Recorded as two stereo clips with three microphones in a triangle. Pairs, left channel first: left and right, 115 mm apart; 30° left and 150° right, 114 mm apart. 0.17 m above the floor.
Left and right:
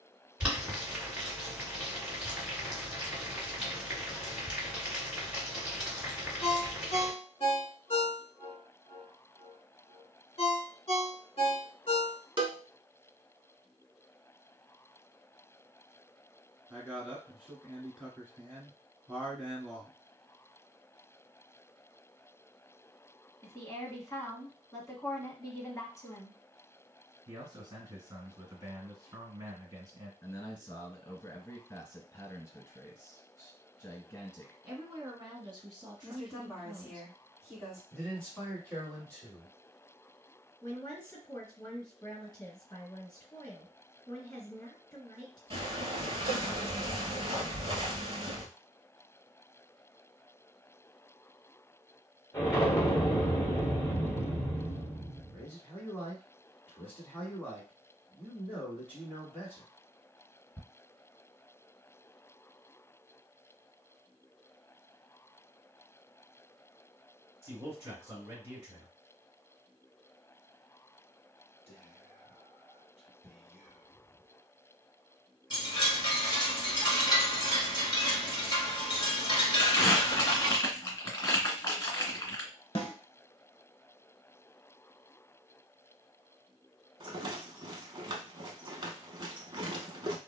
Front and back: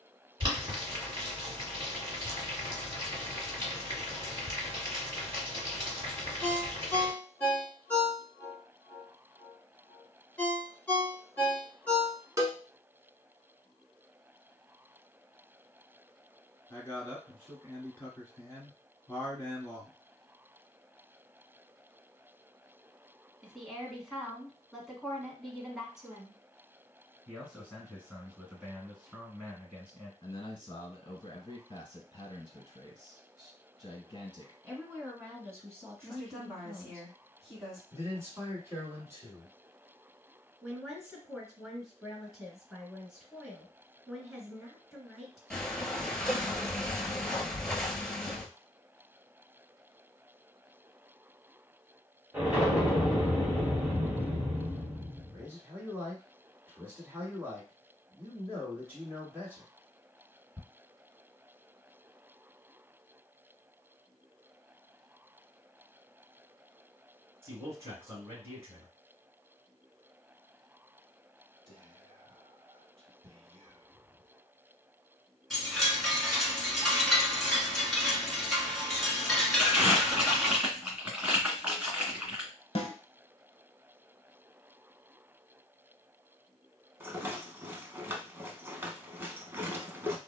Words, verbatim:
I got up and shook Andy Tucker's hand hard and long. If the heir be found, let the coronet be given back to him. He also sent his sons with a band of strong men against Andy. And then I saw that over every facet patterns were traced. Gigantic. Everywhere around us we saw Mister Dunbar is here. He goes. It inspired Carolyn too. When one supports one's relatives by one's toil, one has not the right. Raise it how you like, twist it how you like. You know that you know better. See wolf tracks on Red Deer Trail.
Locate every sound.
0.4 s boiling: 165° right, 1.7 m
6.4 s a ringtone: 105° left, 0.7 m
12.4 s a cowbell: 100° right, 0.7 m
16.7 s a man speaking: 10° right, 1.4 m
23.4 s a woman speaking: 125° left, 1.1 m
27.3 s a man speaking: 75° right, 1.7 m
30.2 s a man speaking: 55° left, 1.3 m
34.6 s a woman speaking: 95° right, 1.6 m
36.0 s a woman speaking: 120° left, 1.7 m
37.9 s a man speaking: 165° left, 1.5 m
40.6 s a woman speaking: 130° left, 1.8 m
45.5 s breathing: 55° right, 0.6 m
52.3 s an explosion: 145° left, 1.3 m
55.3 s a man speaking: 155° left, 1.2 m
60.6 s ticking: 155° left, 1.4 m
67.4 s a man speaking: 115° right, 1.8 m
71.7 s whispering: 145° right, 1.3 m
75.5 s a chime: 115° left, 1.0 m
79.6 s crumpling: 140° left, 1.9 m
82.8 s a snare drum: 55° left, 0.8 m
87.0 s a rattle: 90° right, 0.6 m